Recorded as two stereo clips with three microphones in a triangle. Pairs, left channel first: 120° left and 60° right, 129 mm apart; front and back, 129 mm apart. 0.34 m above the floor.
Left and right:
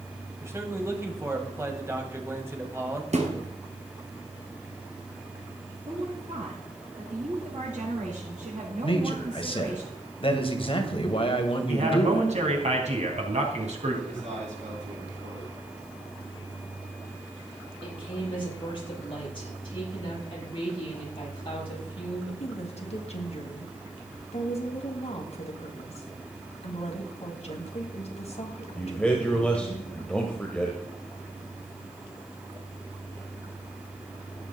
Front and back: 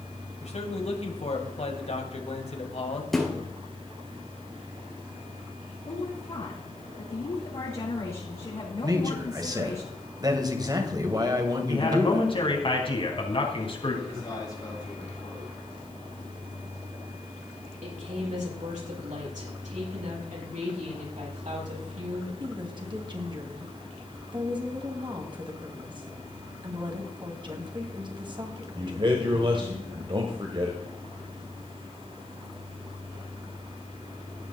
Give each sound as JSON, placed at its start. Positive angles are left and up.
{"t": 0.4, "sound": "a man speaking", "azimuth_deg": 5, "distance_m": 2.0}
{"t": 3.1, "sound": "a thud", "azimuth_deg": -85, "distance_m": 2.5}
{"t": 5.8, "sound": "a woman speaking", "azimuth_deg": -50, "distance_m": 7.0}
{"t": 8.8, "sound": "a man speaking", "azimuth_deg": 135, "distance_m": 2.0}
{"t": 11.7, "sound": "a man speaking", "azimuth_deg": -40, "distance_m": 3.5}
{"t": 14.1, "sound": "a man speaking", "azimuth_deg": -60, "distance_m": 8.0}
{"t": 17.8, "sound": "a woman speaking", "azimuth_deg": 165, "distance_m": 7.5}
{"t": 22.4, "sound": "a woman speaking", "azimuth_deg": 135, "distance_m": 2.5}
{"t": 28.8, "sound": "a man speaking", "azimuth_deg": -165, "distance_m": 1.5}